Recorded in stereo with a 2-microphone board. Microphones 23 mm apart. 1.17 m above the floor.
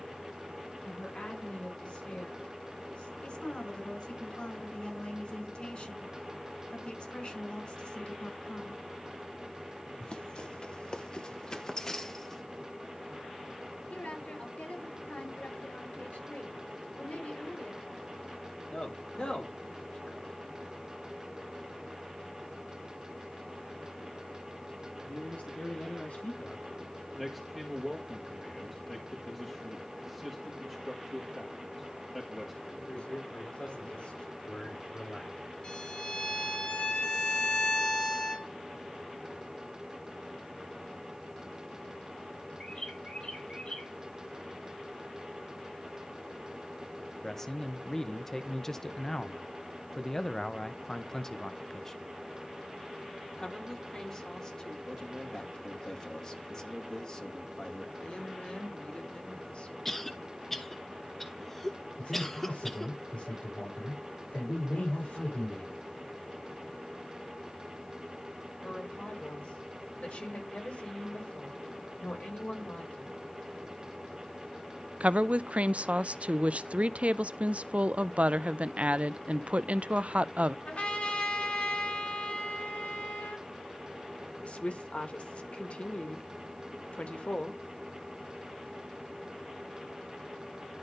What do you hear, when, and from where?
0.8 s a woman speaking: 50° left (ahead or behind), 4.5 m
3.2 s a woman speaking: 45° left (ahead or behind), 5 m
10.0 s running footsteps: 45° left (ahead or behind), 1.7 m; by 12.4 s 10° left (ahead or behind), 1.4 m
13.9 s a woman speaking: 85° left, 4 m
18.7 s a man speaking: 45° left (ahead or behind), 3 m
25.0 s a man speaking: 75° left (ahead or behind), 2.5 m
27.2 s a man speaking: centre (ahead or behind), 1.7 m
32.7 s a man speaking: 50° left (ahead or behind), 5 m
35.6 s a violin: 45° left (ahead or behind), 3 m
42.6 s a bird: 50° left (ahead or behind), 4 m
47.2 s a man speaking: 20° left (ahead or behind), 0.8 m
53.4 s a woman speaking: 30° left (ahead or behind), 2.5 m
54.9 s a man speaking: 30° left (ahead or behind), 2.5 m
58.0 s a woman speaking: 50° left (ahead or behind), 3 m
59.9 s a cough: 10° left (ahead or behind), 0.8 m
62.0 s a man speaking: 65° left (ahead or behind), 5.5 m
68.6 s a woman speaking: 65° left (ahead or behind), 5 m
75.0 s a woman speaking: 65° right (ahead or behind), 0.6 m
80.7 s a trumpet: 65° left (ahead or behind), 4 m
84.4 s a woman speaking: 60° left (ahead or behind), 1.6 m